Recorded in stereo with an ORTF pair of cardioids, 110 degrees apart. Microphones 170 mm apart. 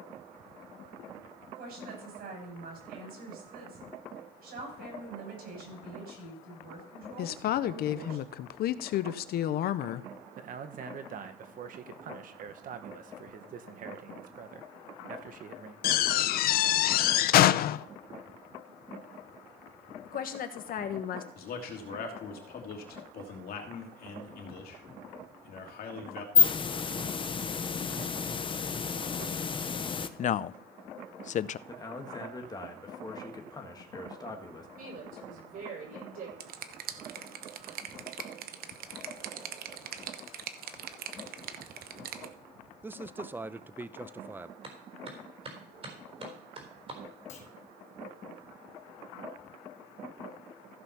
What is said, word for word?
The question that society must answer is this: shall family limitation be achieved through birth control? His father gave him a complete suit of steel armor. But Alexandra died before she could punish Aristobulus for his disinheriting his brother, after she had reigned. The question that society must... His lectures were afterwards published both in Latin and English, and are highly valuable. No, said John. But Alexandra died before she could punish Aristobulus. Felix was very indignant. This is decided to be justifiable.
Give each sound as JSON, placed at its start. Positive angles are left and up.
{"t": 1.5, "sound": "a woman speaking", "azimuth_deg": -65, "distance_m": 7.5}
{"t": 7.2, "sound": "a woman speaking", "azimuth_deg": 70, "distance_m": 0.8}
{"t": 10.4, "sound": "a man speaking", "azimuth_deg": -55, "distance_m": 1.6}
{"t": 15.8, "sound": "a door slam", "azimuth_deg": 65, "distance_m": 0.5}
{"t": 20.1, "sound": "a woman speaking", "azimuth_deg": 60, "distance_m": 1.6}
{"t": 21.4, "sound": "a man speaking", "azimuth_deg": 60, "distance_m": 3.0}
{"t": 26.4, "sound": "a hiss", "azimuth_deg": 30, "distance_m": 0.8}
{"t": 30.2, "sound": "a man speaking", "azimuth_deg": 45, "distance_m": 0.5}
{"t": 31.7, "sound": "a man speaking", "azimuth_deg": 20, "distance_m": 1.7}
{"t": 34.8, "sound": "a woman speaking", "azimuth_deg": -60, "distance_m": 6.5}
{"t": 36.4, "sound": "a finger snap", "azimuth_deg": -60, "distance_m": 1.0}
{"t": 42.8, "sound": "a man speaking", "azimuth_deg": -10, "distance_m": 0.6}
{"t": 44.6, "sound": "a clap", "azimuth_deg": -35, "distance_m": 4.0}
{"t": 47.3, "sound": "a clunk", "azimuth_deg": 45, "distance_m": 4.0}